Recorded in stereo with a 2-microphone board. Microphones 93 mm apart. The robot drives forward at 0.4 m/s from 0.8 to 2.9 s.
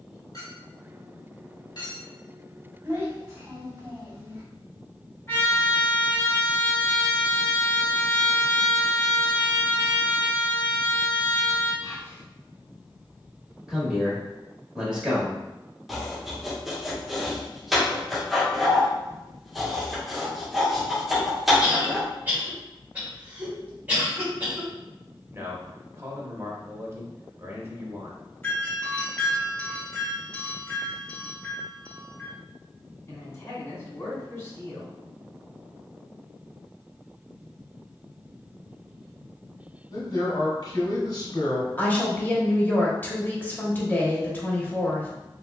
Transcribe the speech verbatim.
Come, dear. Let us go. No. Call them remarkable looking or anything you want. An antagonist worth her steel. There are Killy the Sparrow. I shall be in New York two weeks from today, the twenty-fourth.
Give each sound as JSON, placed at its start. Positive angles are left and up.
{"t": 0.3, "sound": "a clink", "side_deg": 40, "distance_m": 1.2}
{"t": 2.8, "sound": "a child speaking", "side_deg": -35, "distance_m": 1.3}
{"t": 5.3, "sound": "a trumpet", "side_deg": 30, "distance_m": 1.5}
{"t": 11.8, "sound": "whispering", "side_deg": 25, "distance_m": 1.0}
{"t": 13.7, "sound": "a man speaking", "side_deg": -10, "distance_m": 1.2}
{"t": 15.9, "sound": "chopping", "side_deg": 0, "distance_m": 1.7}
{"t": 21.6, "sound": "a cough", "side_deg": -15, "distance_m": 1.8}
{"t": 25.3, "sound": "a man speaking", "side_deg": -30, "distance_m": 0.7}
{"t": 28.4, "sound": "a doorbell", "side_deg": 20, "distance_m": 1.1}
{"t": 33.1, "sound": "a man speaking", "side_deg": 35, "distance_m": 1.4}
{"t": 39.9, "sound": "a man speaking", "side_deg": 50, "distance_m": 1.0}
{"t": 41.8, "sound": "a woman speaking", "side_deg": 20, "distance_m": 0.7}